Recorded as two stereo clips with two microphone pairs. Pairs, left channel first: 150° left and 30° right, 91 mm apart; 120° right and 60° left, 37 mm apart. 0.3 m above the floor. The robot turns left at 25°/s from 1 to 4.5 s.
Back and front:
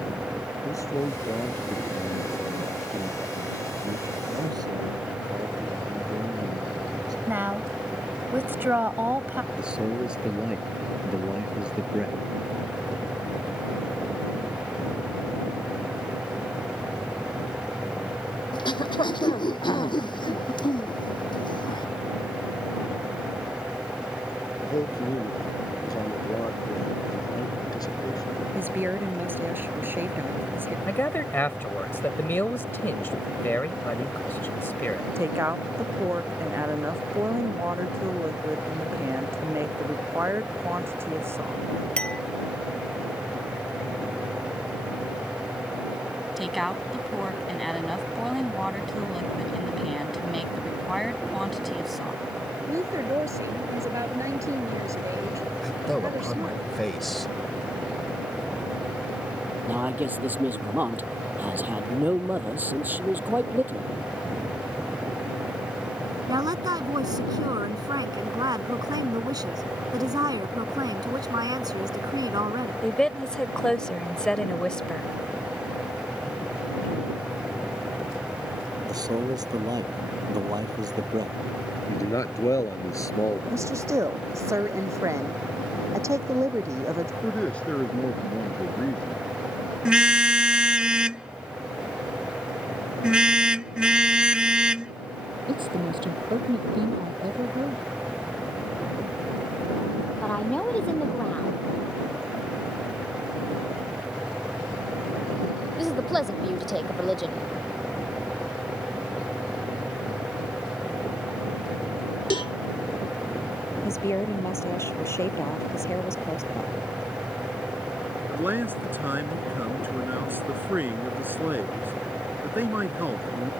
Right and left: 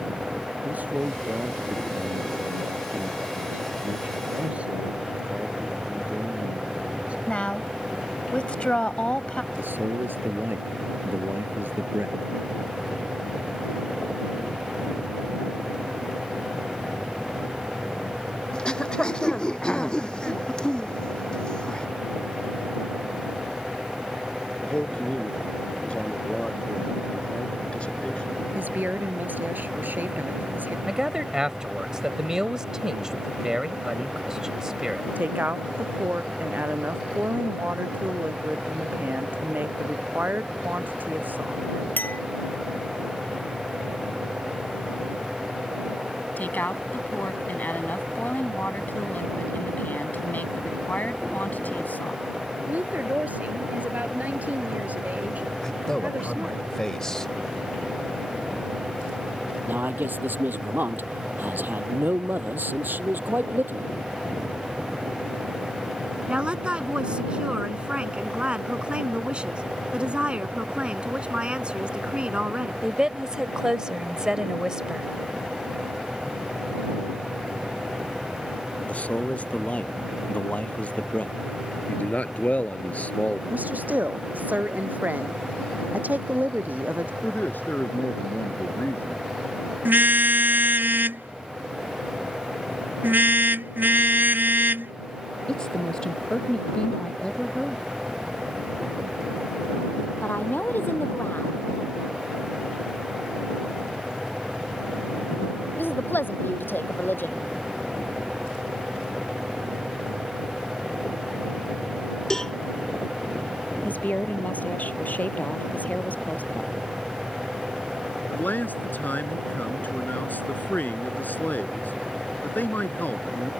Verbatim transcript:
This was done to defend from acting, which also far beyond their means. Now, withdraw all power. The soul is the life, and the life is the breath. The whole community is on the block without participation. His beard and mustache were shaved off his hair. I gathered afterwards that the meal was tinged with a very un-Christian spirit. Take out the pork and add enough boiling water to the liquid in the pan to make the required quantity of salt. Take out the pork and add enough boiling water to the liquid in the pan to make the required quantity of salt. Luther Dorsey was about nineteen years of age. I fell upon my face. Now I guess this Miss Vermont has had no mother since she was quite little. Now let thy voice secure and frank and glad proclaim the wishes, the desire proclaim to which my answer is decreed already. He bent his head closer and said in a whisper, The soul is the life, and the life is the breath. You do not dwell on these small... Mister Still, sir and friend, I take the liberty of a... For this, there is more than one good reason. It's the most important thing I've ever heard. But I know it is in the ground. This is the pleasant view to take of religion. His beard and mustache were shaved off, his hair was close cut. At last the time had come to announce the freeing of the slaves, that they might help in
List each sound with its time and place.
0.6 s a man speaking: 100° left; by 7.2 s 10° left
7.3 s a woman speaking: 85° right
9.5 s a man speaking: 50° left
18.5 s throat clearing: 175° left
24.6 s a man speaking: 170° right
28.6 s a woman speaking: 35° left
30.9 s a man speaking: 115° left
35.1 s a woman speaking: 30° left
42.0 s a clink: 130° right
46.4 s a woman speaking: 120° right
52.7 s a woman speaking: 25° left
55.6 s a man speaking: 130° right
59.7 s a man speaking: 40° left
66.3 s a woman speaking: 5° left
72.8 s a woman speaking: 85° left
78.8 s a man speaking: 70° right
81.9 s a man speaking: 160° right
83.5 s a woman speaking: 25° left
87.2 s a man speaking: 135° right
89.8 s a car horn: 50° left
95.5 s a woman speaking: 55° right
100.2 s a woman speaking: 135° right
105.8 s a woman speaking: 120° right
112.3 s a cowbell: 170° left
113.8 s a woman speaking: 150° right
118.3 s a man speaking: 95° right